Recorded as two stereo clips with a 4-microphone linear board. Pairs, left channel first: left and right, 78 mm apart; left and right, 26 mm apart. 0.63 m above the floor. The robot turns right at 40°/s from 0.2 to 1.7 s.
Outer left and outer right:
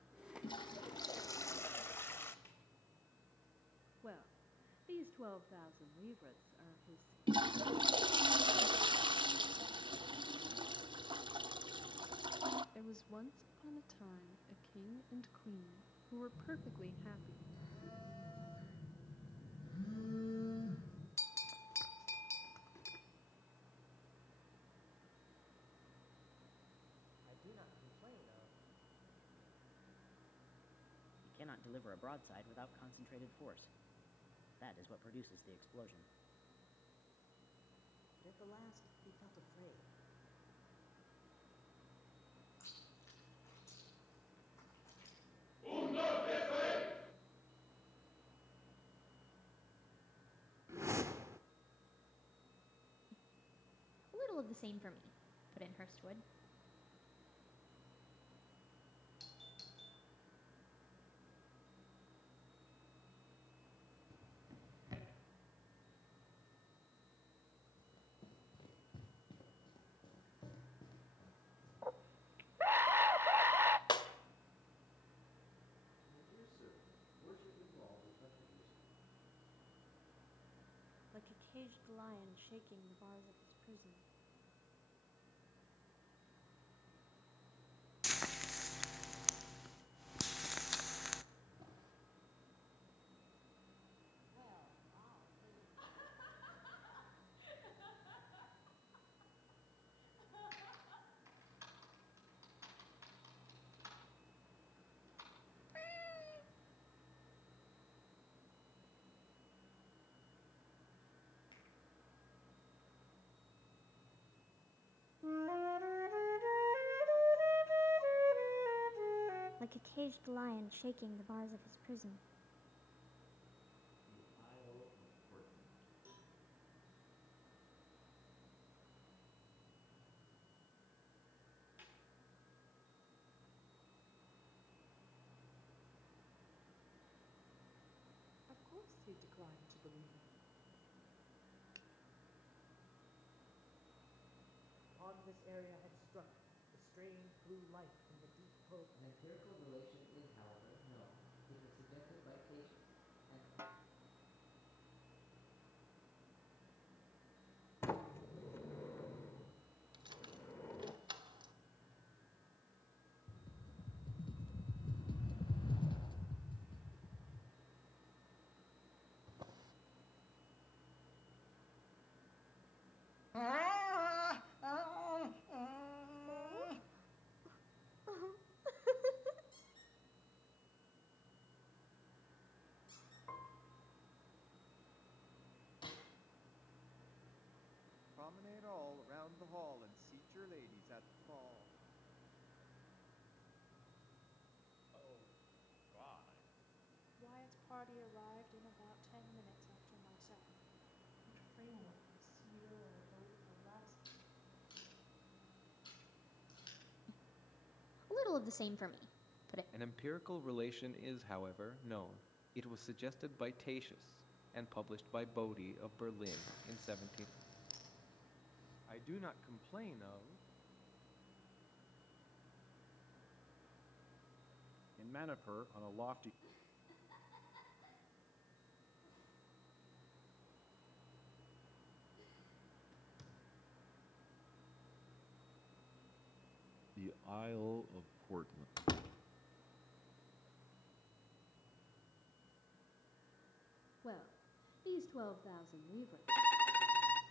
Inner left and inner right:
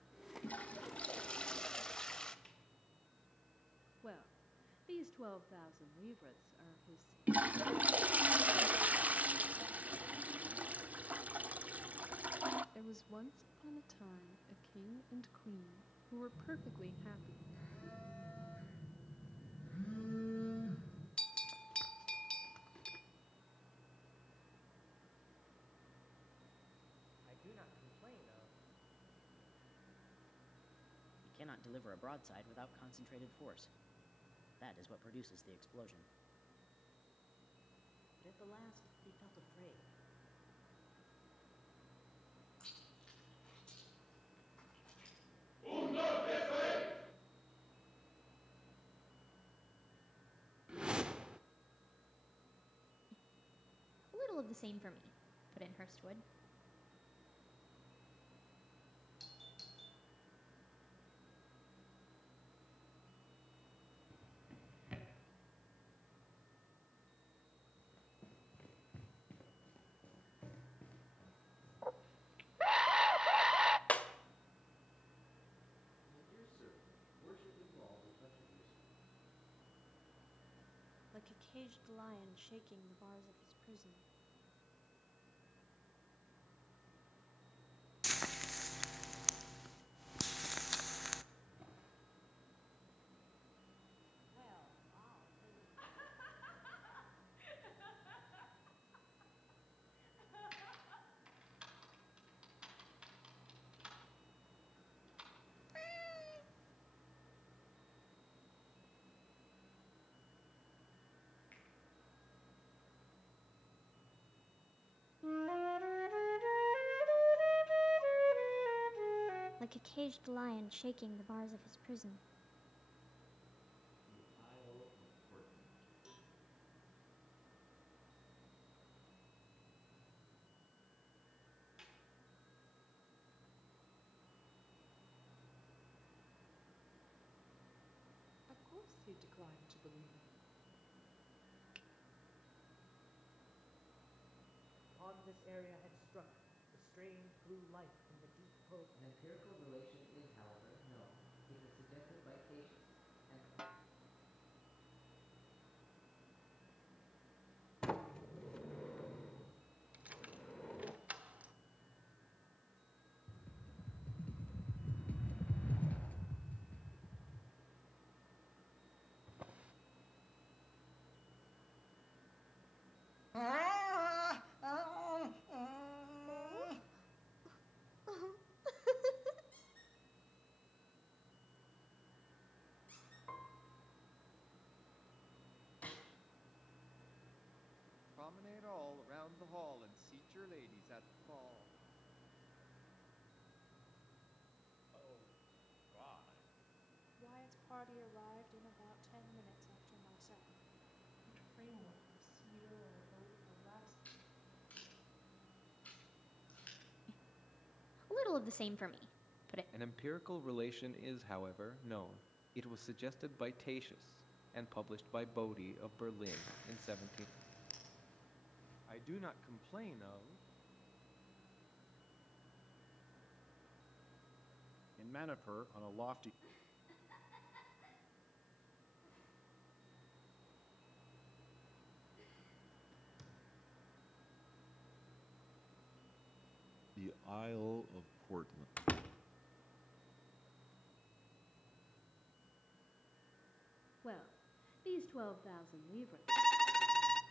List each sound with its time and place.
0.4 s a toilet flushing: 100° left, 1.5 m; by 2.4 s 150° left, 1.5 m
2.5 s a snare drum: 30° left (ahead or behind), 3.5 m
4.0 s a woman speaking: 25° right (ahead or behind), 1.2 m
7.3 s a toilet flushing: 80° right, 0.5 m
12.8 s a woman speaking: 10° left (ahead or behind), 0.9 m
16.3 s a phone buzzing: 80° left, 10 m
21.2 s a bell: 35° left (ahead or behind), 1.2 m
27.2 s a man speaking: 60° right (ahead or behind), 3 m
31.2 s a man speaking: 25° left (ahead or behind), 0.8 m
38.2 s a man speaking: 45° left (ahead or behind), 3 m
42.6 s chewing: 35° left (ahead or behind), 9.5 m
45.6 s a shout: 10° left (ahead or behind), 1.5 m
50.7 s a whoosh: 35° right (ahead or behind), 1.2 m
53.1 s a woman speaking: 15° left (ahead or behind), 0.9 m
59.2 s a doorbell: centre (ahead or behind), 4.5 m
64.1 s a drawer: 50° right (ahead or behind), 3.5 m
67.8 s running footsteps: 80° left, 4 m; by 71.7 s 60° left (ahead or behind), 8 m
71.8 s a scream: 25° right (ahead or behind), 0.7 m
73.9 s breaking glass: 65° left (ahead or behind), 1.4 m
76.1 s a man speaking: 60° left (ahead or behind), 7 m
81.1 s a woman speaking: 25° right (ahead or behind), 1.6 m
88.0 s frying: centre (ahead or behind), 0.8 m
91.5 s a drawer: 60° right (ahead or behind), 6 m
94.3 s a woman speaking: 60° right (ahead or behind), 3 m
95.8 s laughter: 70° left (ahead or behind), 5.5 m
100.5 s typing on a keyboard: 35° right (ahead or behind), 6 m
105.5 s a cat meowing: 20° left (ahead or behind), 0.9 m
111.5 s a finger snap: 80° left, 9 m
115.2 s a flute: 30° right (ahead or behind), 1.5 m
119.6 s a woman speaking: 25° right (ahead or behind), 0.7 m
124.1 s a man speaking: 20° left (ahead or behind), 9.5 m
126.0 s a cowbell: 25° right (ahead or behind), 4 m
131.8 s a snare drum: 20° right (ahead or behind), 7 m
138.5 s a woman speaking: 35° right (ahead or behind), 1.8 m
141.8 s a finger snap: 40° right (ahead or behind), 0.6 m
144.9 s a man speaking: 40° right (ahead or behind), 2 m
148.9 s a man speaking: 55° left (ahead or behind), 6.5 m
153.6 s a snare drum: 30° right (ahead or behind), 0.7 m
157.8 s a sliding door: 30° left (ahead or behind), 2.0 m
159.9 s keys jangling: 70° right (ahead or behind), 1.2 m
163.3 s a rattle: 80° left, 2.0 m
169.3 s a drawer: 60° right (ahead or behind), 0.9 m
173.3 s crying: 10° left (ahead or behind), 0.7 m
176.3 s laughter: 25° right (ahead or behind), 0.8 m
179.5 s a squeak: 75° left (ahead or behind), 10 m
183.3 s a piano: 25° left (ahead or behind), 4 m
185.8 s a gunshot: 75° left (ahead or behind), 6 m
188.2 s a woman speaking: 30° right (ahead or behind), 1.0 m
194.9 s a man speaking: centre (ahead or behind), 2.5 m
197.2 s a woman speaking: 10° left (ahead or behind), 2 m
201.3 s a woman speaking: 35° right (ahead or behind), 4 m
204.1 s scissors: 75° left (ahead or behind), 8.5 m
207.1 s a woman speaking: 50° left (ahead or behind), 0.9 m
209.7 s a man speaking: centre (ahead or behind), 0.8 m
216.3 s frying: 75° left (ahead or behind), 4.5 m
218.9 s a man speaking: 15° left (ahead or behind), 0.7 m
225.0 s a man speaking: 25° right (ahead or behind), 0.6 m
226.4 s a giggle: 65° left (ahead or behind), 9 m
232.9 s a crack: 5° right (ahead or behind), 4.5 m
237.0 s a man speaking: 20° right (ahead or behind), 0.5 m
238.8 s a door slam: 65° left (ahead or behind), 0.9 m
244.0 s a woman speaking: 55° left (ahead or behind), 1.4 m
246.3 s a violin: 25° left (ahead or behind), 0.9 m